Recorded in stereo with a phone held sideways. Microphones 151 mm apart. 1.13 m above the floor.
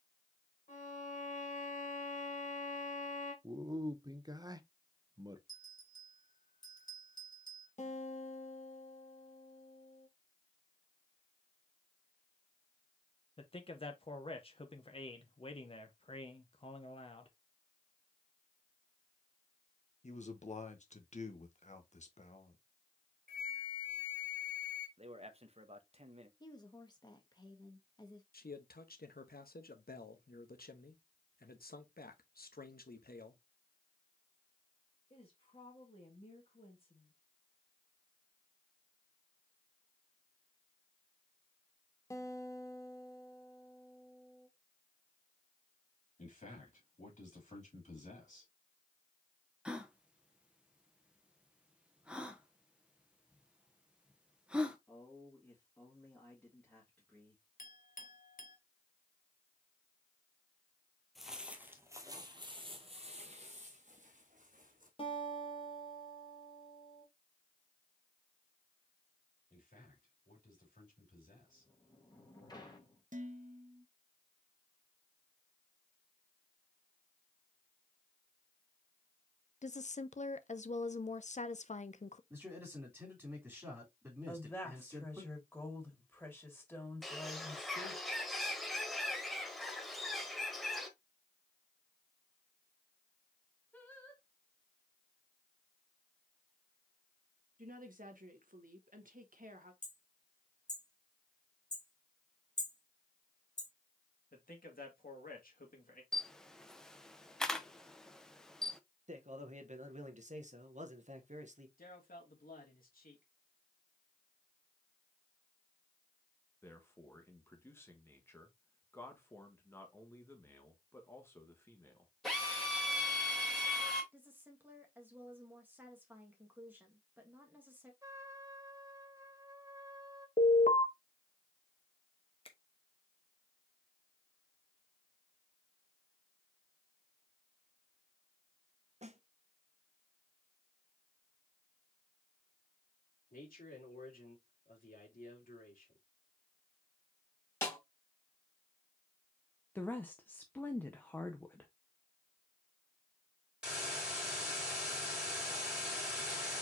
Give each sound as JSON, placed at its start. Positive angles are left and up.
{"t": 0.7, "sound": "a violin", "side_deg": 60, "distance_m": 1.9}
{"t": 3.4, "sound": "a man speaking", "side_deg": -25, "distance_m": 0.6}
{"t": 5.5, "sound": "a bell", "side_deg": 30, "distance_m": 1.9}
{"t": 7.8, "sound": "a guitar", "side_deg": 50, "distance_m": 1.3}
{"t": 13.4, "sound": "a man speaking", "side_deg": 40, "distance_m": 0.7}
{"t": 20.0, "sound": "a man speaking", "side_deg": 50, "distance_m": 1.0}
{"t": 23.3, "sound": "a flute", "side_deg": -75, "distance_m": 1.8}
{"t": 25.0, "sound": "a man speaking", "side_deg": -45, "distance_m": 0.9}
{"t": 26.4, "sound": "a woman speaking", "side_deg": 25, "distance_m": 1.3}
{"t": 28.3, "sound": "a man speaking", "side_deg": 85, "distance_m": 0.9}
{"t": 35.1, "sound": "a woman speaking", "side_deg": 40, "distance_m": 1.6}
{"t": 42.1, "sound": "a guitar", "side_deg": 20, "distance_m": 0.7}
{"t": 46.2, "sound": "a man speaking", "side_deg": 60, "distance_m": 2.5}
{"t": 49.6, "sound": "a gasp", "side_deg": -5, "distance_m": 0.7}
{"t": 54.9, "sound": "a man speaking", "side_deg": 10, "distance_m": 2.0}
{"t": 57.6, "sound": "a clink", "side_deg": 60, "distance_m": 1.0}
{"t": 61.1, "sound": "footsteps", "side_deg": 0, "distance_m": 1.2}
{"t": 65.0, "sound": "a guitar", "side_deg": 40, "distance_m": 1.7}
{"t": 69.5, "sound": "a man speaking", "side_deg": 70, "distance_m": 3.0}
{"t": 71.4, "sound": "a sliding door", "side_deg": 25, "distance_m": 1.3}
{"t": 73.1, "sound": "dishes clattering", "side_deg": -60, "distance_m": 0.8}
{"t": 79.6, "sound": "a woman speaking", "side_deg": 50, "distance_m": 0.5}
{"t": 82.3, "sound": "a man speaking", "side_deg": -10, "distance_m": 3.0}
{"t": 84.3, "sound": "a woman speaking", "side_deg": 15, "distance_m": 1.9}
{"t": 87.0, "sound": "a bird", "side_deg": 0, "distance_m": 1.2}
{"t": 93.7, "sound": "singing", "side_deg": 10, "distance_m": 1.2}
{"t": 97.6, "sound": "a woman speaking", "side_deg": -65, "distance_m": 1.4}
{"t": 99.8, "sound": "hammering", "side_deg": 50, "distance_m": 1.0}
{"t": 104.3, "sound": "a man speaking", "side_deg": 75, "distance_m": 1.9}
{"t": 106.1, "sound": "a camera shutter", "side_deg": 5, "distance_m": 0.6}
{"t": 109.1, "sound": "a man speaking", "side_deg": -55, "distance_m": 1.1}
{"t": 111.8, "sound": "a man speaking", "side_deg": 70, "distance_m": 2.0}
{"t": 116.6, "sound": "a man speaking", "side_deg": 15, "distance_m": 1.2}
{"t": 122.2, "sound": "a drill", "side_deg": 0, "distance_m": 2.5}
{"t": 124.1, "sound": "a woman speaking", "side_deg": -10, "distance_m": 1.6}
{"t": 128.0, "sound": "a trumpet", "side_deg": -20, "distance_m": 0.7}
{"t": 130.4, "sound": "an alarm", "side_deg": 60, "distance_m": 0.9}
{"t": 132.4, "sound": "a finger snap", "side_deg": 35, "distance_m": 1.0}
{"t": 139.0, "sound": "a snare drum", "side_deg": -50, "distance_m": 0.6}
{"t": 143.3, "sound": "a man speaking", "side_deg": 70, "distance_m": 2.5}
{"t": 147.6, "sound": "a snare drum", "side_deg": 15, "distance_m": 2.0}
{"t": 149.8, "sound": "a woman speaking", "side_deg": 15, "distance_m": 0.6}
{"t": 153.6, "sound": "a hiss", "side_deg": -5, "distance_m": 3.0}